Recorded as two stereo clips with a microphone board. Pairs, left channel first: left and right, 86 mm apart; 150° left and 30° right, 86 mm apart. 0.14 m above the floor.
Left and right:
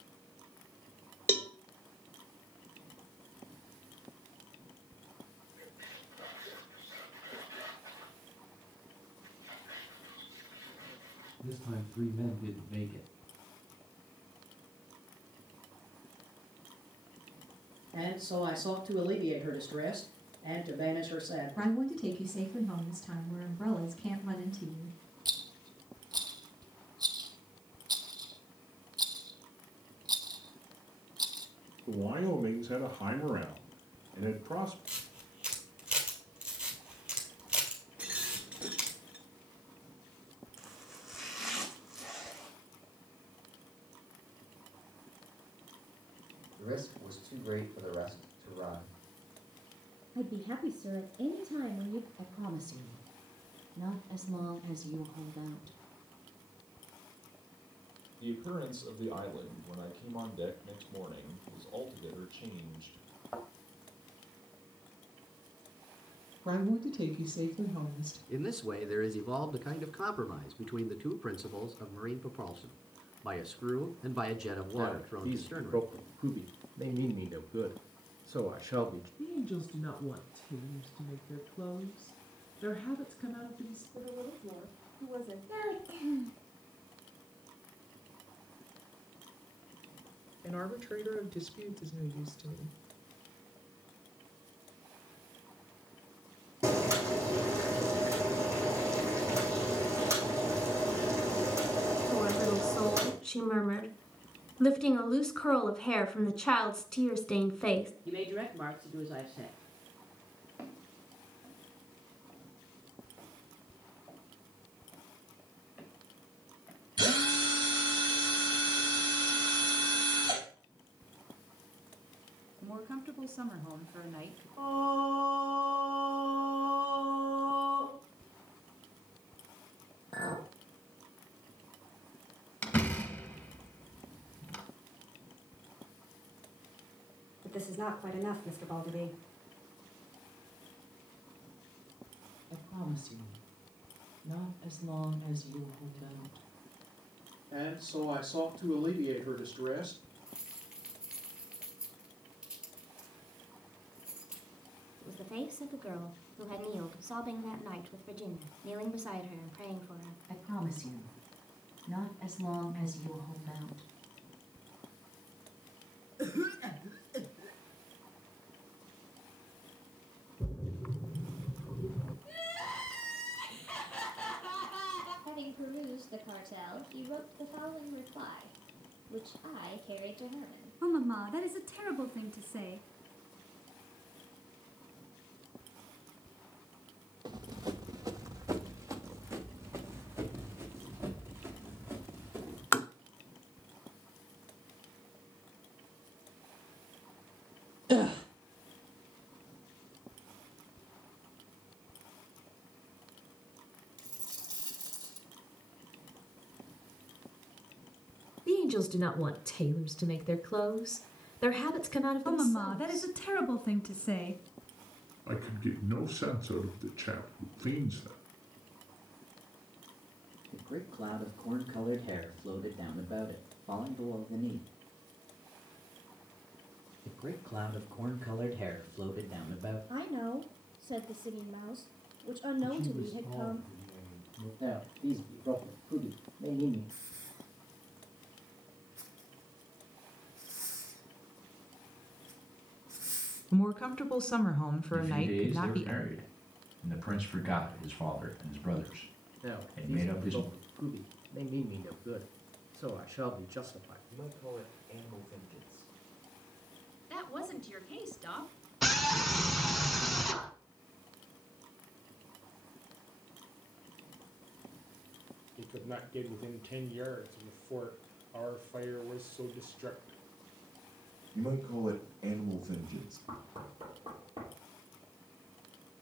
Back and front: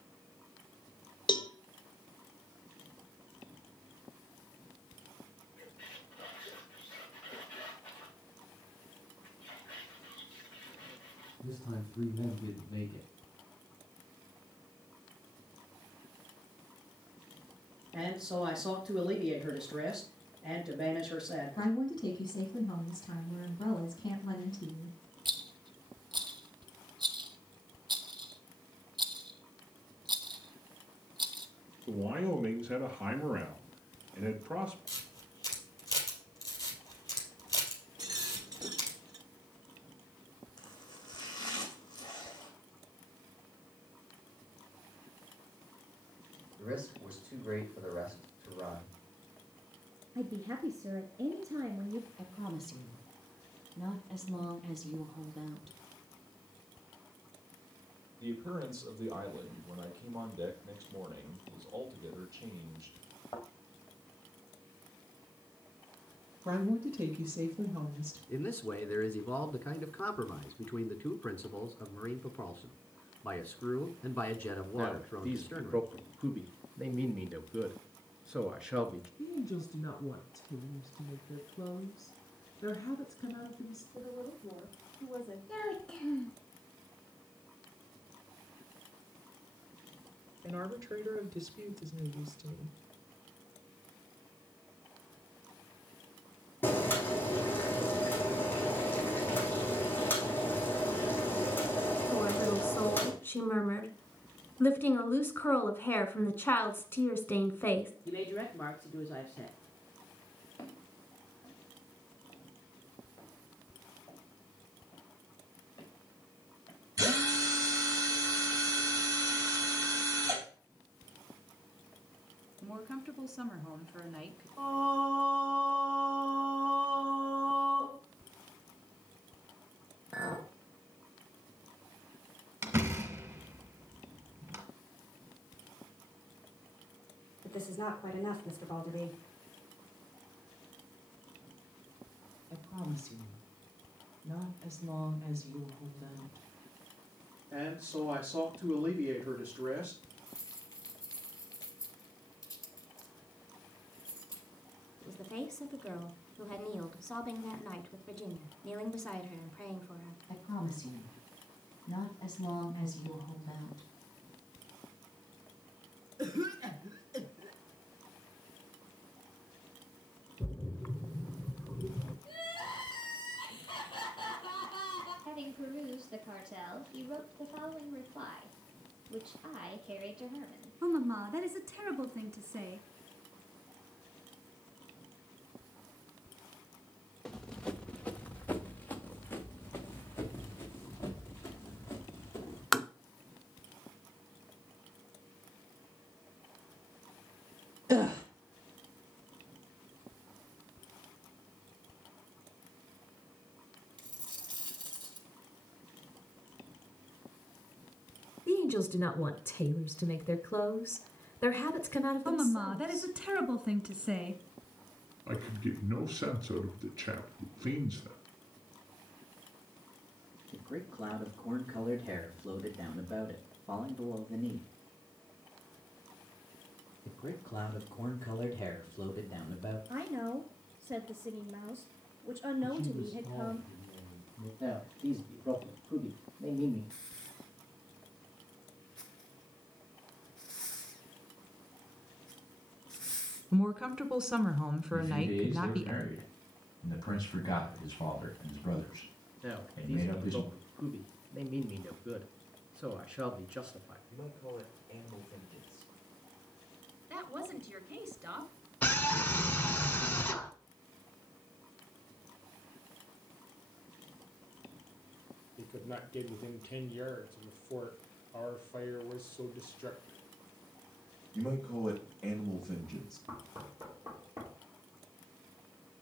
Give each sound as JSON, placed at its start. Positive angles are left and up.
{"t": 1.3, "sound": "a cowbell", "azimuth_deg": 150, "distance_m": 0.8}
{"t": 5.6, "sound": "a squeak", "azimuth_deg": -140, "distance_m": 8.0}
{"t": 11.4, "sound": "a man speaking", "azimuth_deg": -175, "distance_m": 5.0}
{"t": 17.9, "sound": "a man speaking", "azimuth_deg": -115, "distance_m": 6.0}
{"t": 21.6, "sound": "a woman speaking", "azimuth_deg": -175, "distance_m": 6.0}
{"t": 25.2, "sound": "a rattle", "azimuth_deg": -55, "distance_m": 1.0}
{"t": 31.9, "sound": "a man speaking", "azimuth_deg": -105, "distance_m": 3.0}
{"t": 34.9, "sound": "a camera shutter", "azimuth_deg": -170, "distance_m": 3.0}
{"t": 38.0, "sound": "a rattle", "azimuth_deg": -15, "distance_m": 1.3}
{"t": 40.6, "sound": "chopping", "azimuth_deg": -175, "distance_m": 2.5}
{"t": 46.6, "sound": "a man speaking", "azimuth_deg": -100, "distance_m": 7.0}
{"t": 50.1, "sound": "a woman speaking", "azimuth_deg": -70, "distance_m": 1.8}
{"t": 52.2, "sound": "a woman speaking", "azimuth_deg": -125, "distance_m": 3.5}
{"t": 58.2, "sound": "a man speaking", "azimuth_deg": -75, "distance_m": 3.0}
{"t": 63.3, "sound": "a thud", "azimuth_deg": -175, "distance_m": 2.5}
{"t": 66.5, "sound": "a woman speaking", "azimuth_deg": -90, "distance_m": 3.0}
{"t": 68.3, "sound": "a man speaking", "azimuth_deg": -165, "distance_m": 1.3}
{"t": 74.8, "sound": "a man speaking", "azimuth_deg": -110, "distance_m": 1.5}
{"t": 79.2, "sound": "a woman speaking", "azimuth_deg": 160, "distance_m": 1.9}
{"t": 83.9, "sound": "a woman speaking", "azimuth_deg": -140, "distance_m": 7.5}
{"t": 85.5, "sound": "a child speaking", "azimuth_deg": -135, "distance_m": 1.2}
{"t": 90.4, "sound": "a woman speaking", "azimuth_deg": -10, "distance_m": 1.5}
{"t": 96.6, "sound": "boiling", "azimuth_deg": -145, "distance_m": 2.5}
{"t": 102.1, "sound": "a woman speaking", "azimuth_deg": 160, "distance_m": 1.5}
{"t": 108.0, "sound": "a man speaking", "azimuth_deg": -155, "distance_m": 1.6}
{"t": 110.6, "sound": "footsteps", "azimuth_deg": -150, "distance_m": 4.0}
{"t": 117.0, "sound": "a drill", "azimuth_deg": -75, "distance_m": 3.5}
{"t": 122.6, "sound": "a woman speaking", "azimuth_deg": -115, "distance_m": 1.5}
{"t": 124.6, "sound": "singing", "azimuth_deg": -100, "distance_m": 3.5}
{"t": 130.1, "sound": "a clink", "azimuth_deg": -105, "distance_m": 2.5}
{"t": 132.6, "sound": "a door slam", "azimuth_deg": 20, "distance_m": 1.6}
{"t": 137.4, "sound": "a woman speaking", "azimuth_deg": -155, "distance_m": 4.5}
{"t": 142.5, "sound": "a woman speaking", "azimuth_deg": -85, "distance_m": 3.5}
{"t": 147.5, "sound": "a man speaking", "azimuth_deg": -100, "distance_m": 5.5}
{"t": 150.3, "sound": "keys jangling", "azimuth_deg": -165, "distance_m": 2.0}
{"t": 155.0, "sound": "a woman speaking", "azimuth_deg": -140, "distance_m": 1.6}
{"t": 160.3, "sound": "a woman speaking", "azimuth_deg": -170, "distance_m": 7.5}
{"t": 166.2, "sound": "a cough", "azimuth_deg": -50, "distance_m": 1.7}
{"t": 170.4, "sound": "a splash", "azimuth_deg": 140, "distance_m": 1.0}
{"t": 172.2, "sound": "crying", "azimuth_deg": 170, "distance_m": 2.5}
{"t": 175.2, "sound": "a woman speaking", "azimuth_deg": -105, "distance_m": 4.0}
{"t": 180.8, "sound": "a woman speaking", "azimuth_deg": -45, "distance_m": 1.5}
{"t": 187.2, "sound": "running footsteps", "azimuth_deg": -125, "distance_m": 1.0}
{"t": 192.7, "sound": "tapping", "azimuth_deg": 60, "distance_m": 0.5}
{"t": 197.9, "sound": "a gasp", "azimuth_deg": -75, "distance_m": 1.9}
{"t": 204.0, "sound": "a dropped coin", "azimuth_deg": -55, "distance_m": 2.0}
{"t": 208.5, "sound": "a woman speaking", "azimuth_deg": 155, "distance_m": 1.2}
{"t": 212.2, "sound": "a woman speaking", "azimuth_deg": 35, "distance_m": 1.3}
{"t": 215.3, "sound": "a man speaking", "azimuth_deg": -50, "distance_m": 2.5}
{"t": 220.5, "sound": "a man speaking", "azimuth_deg": -105, "distance_m": 5.0}
{"t": 227.1, "sound": "a man speaking", "azimuth_deg": -150, "distance_m": 3.5}
{"t": 229.9, "sound": "a woman speaking", "azimuth_deg": -85, "distance_m": 2.5}
{"t": 232.6, "sound": "a man speaking", "azimuth_deg": -175, "distance_m": 5.0}
{"t": 234.6, "sound": "a man speaking", "azimuth_deg": -110, "distance_m": 6.5}
{"t": 236.9, "sound": "a hiss", "azimuth_deg": -130, "distance_m": 2.5}
{"t": 243.5, "sound": "a woman speaking", "azimuth_deg": 35, "distance_m": 1.0}
{"t": 244.9, "sound": "a man speaking", "azimuth_deg": -170, "distance_m": 7.0}
{"t": 249.4, "sound": "a man speaking", "azimuth_deg": -100, "distance_m": 1.7}
{"t": 254.1, "sound": "a man speaking", "azimuth_deg": -155, "distance_m": 8.0}
{"t": 257.1, "sound": "a woman speaking", "azimuth_deg": 15, "distance_m": 1.5}
{"t": 258.8, "sound": "a scream", "azimuth_deg": 180, "distance_m": 1.5}
{"t": 265.6, "sound": "a man speaking", "azimuth_deg": -150, "distance_m": 3.0}
{"t": 271.3, "sound": "a man speaking", "azimuth_deg": -125, "distance_m": 7.0}
{"t": 273.3, "sound": "knocking", "azimuth_deg": -85, "distance_m": 3.5}